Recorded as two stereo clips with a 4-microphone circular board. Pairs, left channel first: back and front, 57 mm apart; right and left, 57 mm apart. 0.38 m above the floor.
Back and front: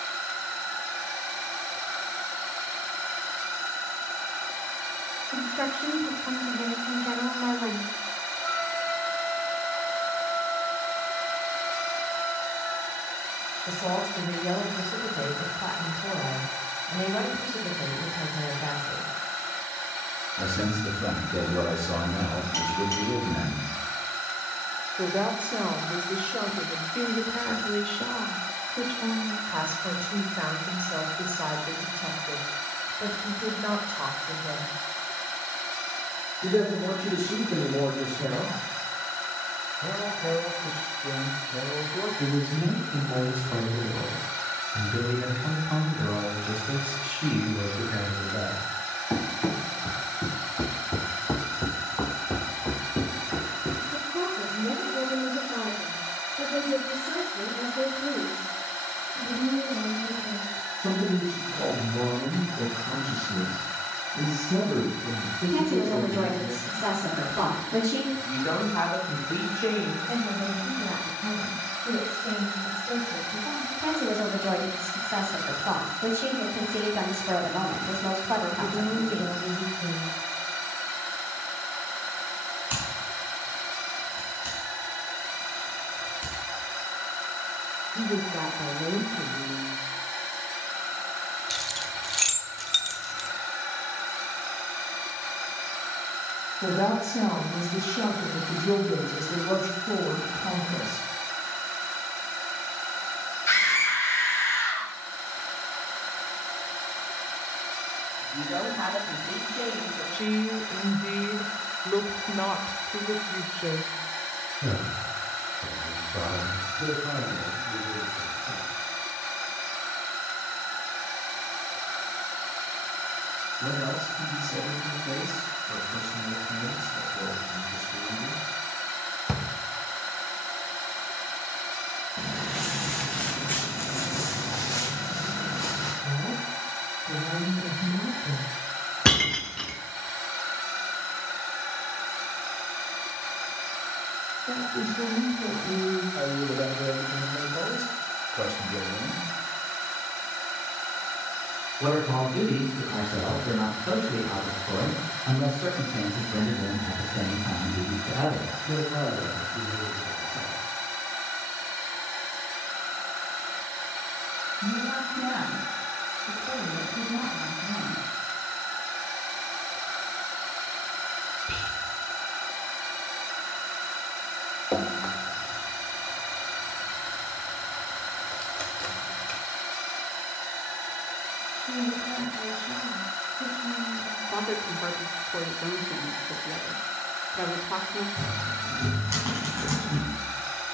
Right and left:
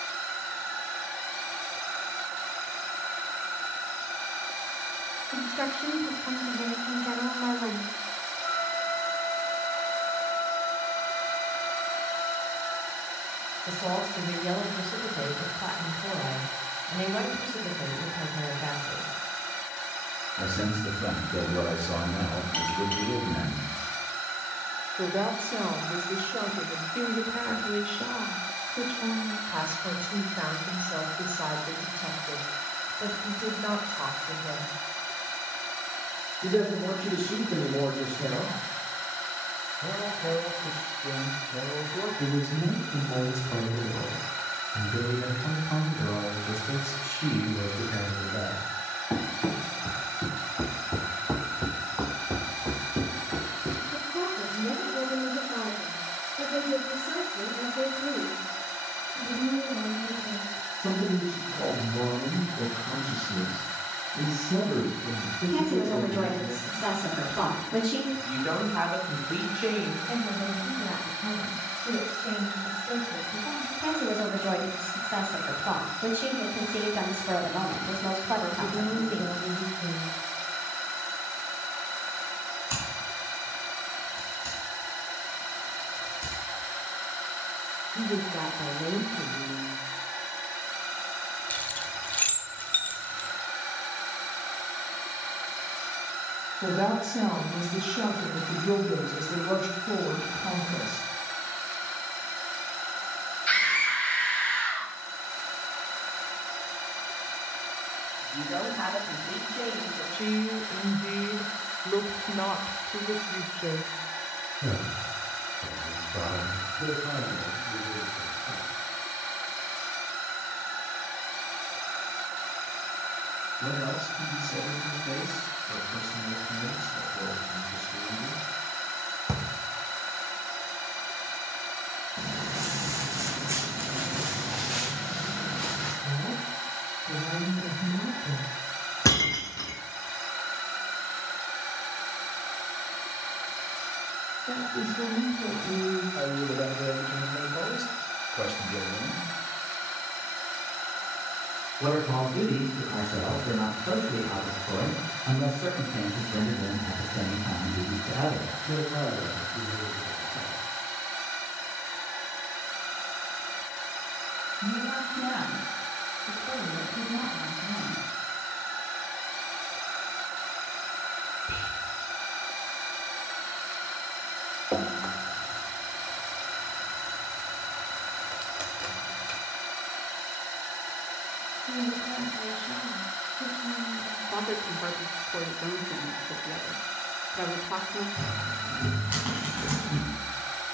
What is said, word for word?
Instructions have come to you from General Merlin. The salt is a yellow precipitate with platinum chloride, and a white precipitate with tartaric acid. I sense the fact that what I saw now was revealed then. For that sound was the shouting of... He was apparently shy. Plutonic. Passepartout found himself beside the detective, but he did not talk to him. He doesn't want you to sleep anymore just now. Carol, Carol, Christian, Carol, George. It was night in Molly's part of the world, and Billy had come upon the girl just as she was preparing for bed. The Cottons never told them of the fire, but they did precisely as they pleased. It was only warm and cold. Something which is called mind or consciousness is severed from the physical. Nancy was overjoyed with the success of her plot, but she... You don't have a complete change. And had been interacted home to exchange explosives with them. Nancy was overjoyed with the success of her plot, which she had conceived on the spur of the moment, as most clever plots are conceived. He was back by lantern, you know. For that sound was the shouting of the Drildos as they rushed forward to conquest. You don't have a complete change. She, indeed, looked not to the future. No, but I was proud. The timeline was always going to come. What else can be said of her face or personal appearance that will interest the reader? Well, the land of Martha. That is more important. Are you without your gentlemen opposed? Questioned the old woman. What are called duties to ourselves are not socially out of accord unless circumstances render them at the same time duties to others. The timeline was always going to come. You laugh now. Victoria did not laugh then. He was apparently shy. Plutonic. Father can hardly support his own family, said the other. But I will talk to my...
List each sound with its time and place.
5.3 s a woman speaking: 35° left, 1.3 m
8.4 s a flute: 110° right, 0.8 m
13.7 s a woman speaking: 165° right, 2.0 m
20.4 s a man speaking: 30° left, 5.5 m
22.5 s a bell: 155° right, 1.8 m
25.0 s a woman speaking: 60° left, 1.2 m
26.9 s a woman speaking: 135° left, 1.5 m
29.5 s a woman speaking: 40° left, 1.4 m
36.4 s a man speaking: 35° left, 6 m
39.8 s a man speaking: 130° right, 2.0 m
42.2 s a man speaking: 60° right, 2 m
49.1 s running footsteps: 130° right, 1.6 m; by 53.8 s 100° left, 1.7 m
53.9 s a woman speaking: 15° left, 6 m
59.1 s a woman speaking: 20° left, 4.5 m
60.8 s a man speaking: 5° left, 3 m
65.5 s a woman speaking: 15° left, 6 m
68.1 s a woman speaking: 160° left, 2.5 m
70.1 s a woman speaking: 10° left, 3 m
73.8 s a woman speaking: 40° left, 2.0 m
78.5 s a woman speaking: 120° right, 1.9 m
82.7 s scissors: 50° left, 3.5 m
88.0 s a woman speaking: 30° left, 1.0 m
91.5 s keys jangling: 100° right, 0.6 m
96.6 s a woman speaking: 165° left, 2.5 m
103.5 s a scream: 155° right, 2.5 m
108.2 s a woman speaking: 15° left, 6 m
110.1 s a woman speaking: 130° right, 0.9 m
114.6 s a man speaking: 45° left, 2 m
116.8 s a man speaking: 50° left, 3.5 m
123.6 s a man speaking: straight ahead, 3.5 m
129.3 s a drawer: 85° left, 0.7 m
132.2 s footsteps: 80° left, 2 m; by 135.9 s 165° right, 2.5 m
136.0 s a woman speaking: straight ahead, 5 m
139.1 s breaking glass: 105° right, 0.9 m
144.5 s a woman speaking: 15° right, 2.0 m
146.2 s a man speaking: straight ahead, 1.5 m
151.8 s a man speaking: 55° left, 3.5 m
158.7 s a man speaking: 130° right, 2.5 m
164.6 s a woman speaking: 30° left, 6 m
171.5 s whispering: 75° left, 1.9 m
174.7 s dripping: 135° left, 1.2 m
181.7 s a woman speaking: 10° left, 5 m
184.3 s a woman speaking: 175° right, 0.9 m
188.2 s a cupboard door: 30° left, 3.5 m